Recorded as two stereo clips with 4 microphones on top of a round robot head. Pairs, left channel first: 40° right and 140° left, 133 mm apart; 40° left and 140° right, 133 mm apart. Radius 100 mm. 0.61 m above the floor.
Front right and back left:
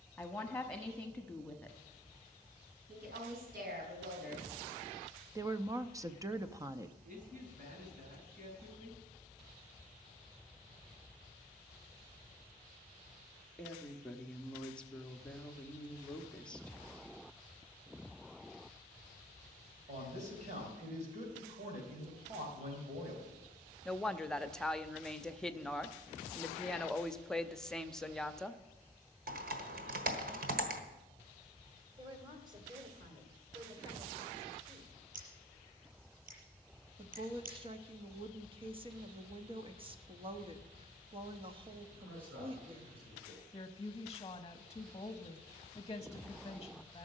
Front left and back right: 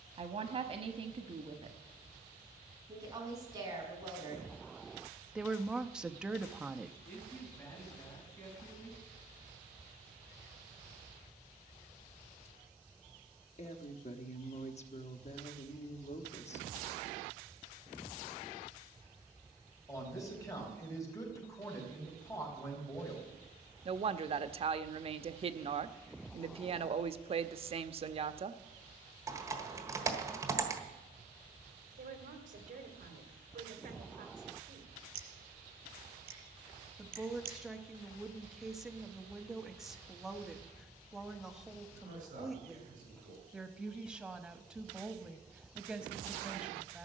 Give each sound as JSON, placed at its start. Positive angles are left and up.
{"t": 0.2, "sound": "a woman speaking", "azimuth_deg": -115, "distance_m": 1.2}
{"t": 2.9, "sound": "a woman speaking", "azimuth_deg": 155, "distance_m": 5.0}
{"t": 5.3, "sound": "a woman speaking", "azimuth_deg": 140, "distance_m": 0.7}
{"t": 7.0, "sound": "a man speaking", "azimuth_deg": 110, "distance_m": 5.0}
{"t": 13.6, "sound": "a woman speaking", "azimuth_deg": 45, "distance_m": 1.3}
{"t": 19.9, "sound": "a man speaking", "azimuth_deg": 105, "distance_m": 4.5}
{"t": 23.9, "sound": "a woman speaking", "azimuth_deg": -125, "distance_m": 0.8}
{"t": 29.3, "sound": "typing on a keyboard", "azimuth_deg": 150, "distance_m": 1.4}
{"t": 32.0, "sound": "a woman speaking", "azimuth_deg": -160, "distance_m": 2.5}
{"t": 35.1, "sound": "scissors", "azimuth_deg": -145, "distance_m": 6.5}
{"t": 37.0, "sound": "a woman speaking", "azimuth_deg": 130, "distance_m": 1.3}
{"t": 41.9, "sound": "a man speaking", "azimuth_deg": -170, "distance_m": 6.0}
{"t": 43.5, "sound": "a woman speaking", "azimuth_deg": -60, "distance_m": 1.1}